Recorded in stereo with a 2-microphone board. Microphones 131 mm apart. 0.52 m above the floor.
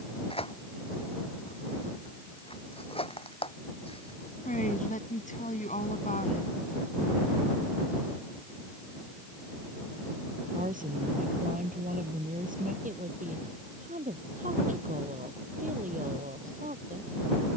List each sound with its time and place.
0.3 s tearing paper: 45° left (ahead or behind)
4.5 s a woman speaking: 70° left (ahead or behind)
10.5 s a woman speaking: 80° right
12.8 s a woman speaking: 75° right (ahead or behind)